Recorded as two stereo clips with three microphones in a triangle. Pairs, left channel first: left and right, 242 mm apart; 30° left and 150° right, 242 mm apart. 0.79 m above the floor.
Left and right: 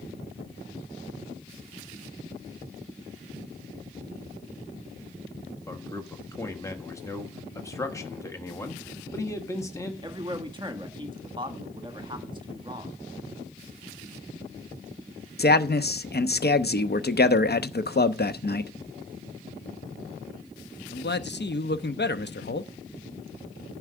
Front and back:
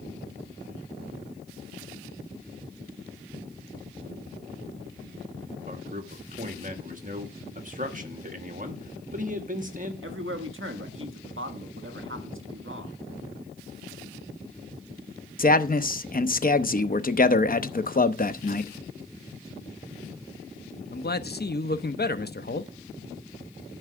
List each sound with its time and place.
5.7 s a man speaking: 165° left, 1.5 m
10.0 s a man speaking: 155° right, 1.6 m
15.4 s a man speaking: 65° left, 0.7 m
20.9 s a man speaking: 65° left, 0.7 m